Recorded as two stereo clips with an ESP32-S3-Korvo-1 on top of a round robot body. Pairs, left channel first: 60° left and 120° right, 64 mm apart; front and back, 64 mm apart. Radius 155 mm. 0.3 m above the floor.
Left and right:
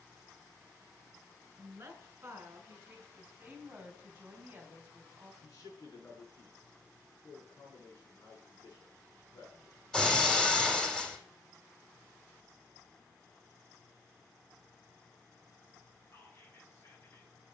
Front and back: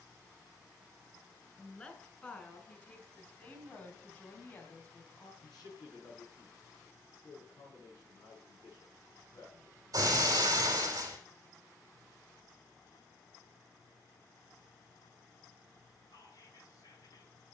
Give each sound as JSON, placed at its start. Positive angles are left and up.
{"t": 1.6, "sound": "a woman speaking", "azimuth_deg": -70, "distance_m": 3.0}
{"t": 5.4, "sound": "a man speaking", "azimuth_deg": 20, "distance_m": 6.0}
{"t": 9.9, "sound": "breaking glass", "azimuth_deg": 140, "distance_m": 1.9}
{"t": 16.1, "sound": "whispering", "azimuth_deg": 10, "distance_m": 2.5}